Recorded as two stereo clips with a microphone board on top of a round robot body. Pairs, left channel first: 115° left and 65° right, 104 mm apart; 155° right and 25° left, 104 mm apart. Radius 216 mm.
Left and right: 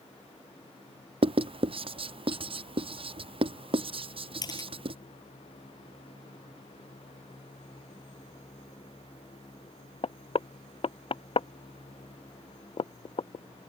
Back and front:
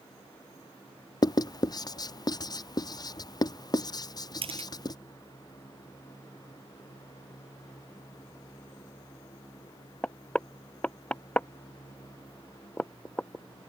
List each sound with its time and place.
1.2 s writing: 105° right
4.4 s a camera shutter: 60° left
10.0 s knocking: 125° left